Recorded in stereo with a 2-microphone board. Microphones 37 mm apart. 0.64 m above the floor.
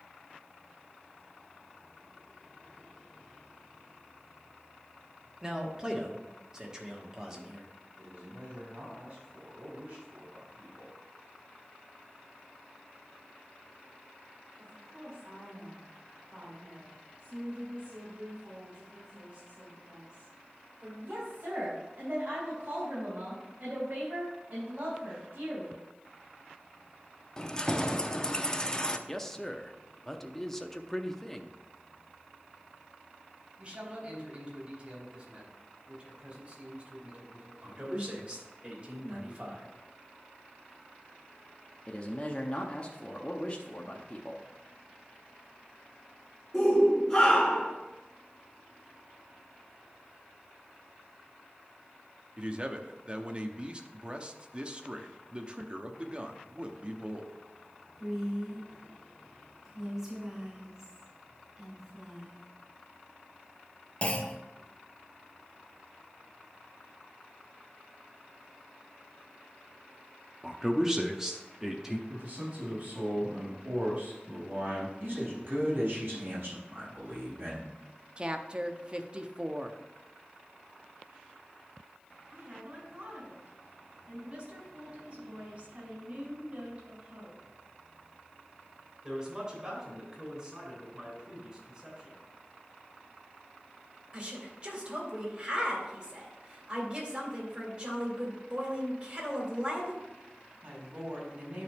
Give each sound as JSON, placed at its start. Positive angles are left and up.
{"t": 5.4, "sound": "a man speaking", "side_deg": -20, "distance_m": 1.4}
{"t": 8.0, "sound": "a man speaking", "side_deg": -35, "distance_m": 4.0}
{"t": 14.6, "sound": "a woman speaking", "side_deg": -35, "distance_m": 3.0}
{"t": 21.0, "sound": "a woman speaking", "side_deg": -50, "distance_m": 3.5}
{"t": 27.4, "sound": "keys jangling", "side_deg": 20, "distance_m": 0.6}
{"t": 29.1, "sound": "a man speaking", "side_deg": 10, "distance_m": 0.6}
{"t": 33.6, "sound": "a man speaking", "side_deg": -35, "distance_m": 4.0}
{"t": 37.6, "sound": "a man speaking", "side_deg": -35, "distance_m": 2.5}
{"t": 41.9, "sound": "a man speaking", "side_deg": 30, "distance_m": 0.7}
{"t": 46.5, "sound": "a shout", "side_deg": 20, "distance_m": 2.5}
{"t": 52.4, "sound": "a man speaking", "side_deg": -30, "distance_m": 0.8}
{"t": 58.0, "sound": "a woman speaking", "side_deg": -10, "distance_m": 2.0}
{"t": 64.0, "sound": "a clunk", "side_deg": 35, "distance_m": 0.8}
{"t": 70.4, "sound": "a man speaking", "side_deg": -15, "distance_m": 0.7}
{"t": 72.1, "sound": "a man speaking", "side_deg": -55, "distance_m": 4.5}
{"t": 75.0, "sound": "a man speaking", "side_deg": -65, "distance_m": 4.5}
{"t": 78.2, "sound": "a woman speaking", "side_deg": -25, "distance_m": 0.6}
{"t": 82.3, "sound": "a woman speaking", "side_deg": -40, "distance_m": 4.5}
{"t": 89.0, "sound": "a man speaking", "side_deg": -25, "distance_m": 3.0}
{"t": 94.1, "sound": "a woman speaking", "side_deg": -30, "distance_m": 3.0}
{"t": 100.6, "sound": "a woman speaking", "side_deg": -40, "distance_m": 4.0}